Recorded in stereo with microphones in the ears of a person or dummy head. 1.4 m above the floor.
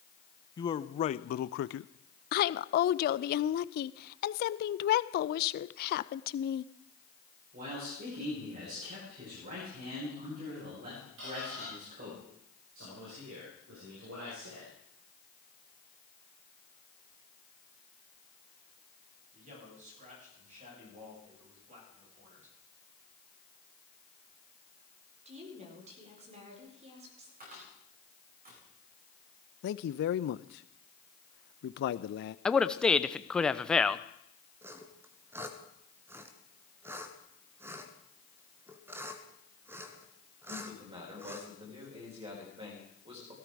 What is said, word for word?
You are right, Little Cricket. I'm Ojo the Unlucky, and something dreadful was sure to happen to me. While speaking, he has kept his right hand under the left breast of his coat. Someone was here, listening to what I said. The yellow, scratched, and shabby wallpaper was black in the corners. Do you know T X Meredith, he asks. Thank you very much, replied the lad. I would have stayed if it could have availed.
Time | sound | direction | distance
0.6 | a man speaking | 20° left (ahead or behind) | 0.8 m
2.3 | a woman speaking | 60° left (ahead or behind) | 0.6 m
7.5 | a man speaking | 55° right (ahead or behind) | 7.5 m
11.2 | a squeak | 65° right (ahead or behind) | 7 m
12.8 | a man speaking | 70° right (ahead or behind) | 5 m
19.3 | a man speaking | 35° right (ahead or behind) | 10 m
25.2 | a woman speaking | 30° right (ahead or behind) | 4.5 m
27.4 | a cupboard door | 50° right (ahead or behind) | 5 m
29.6 | a man speaking | 55° left (ahead or behind) | 0.7 m
32.5 | a man speaking | centre (ahead or behind) | 0.7 m
34.6 | sawing | 5° right (ahead or behind) | 1.5 m
40.5 | a man speaking | 35° right (ahead or behind) | 5 m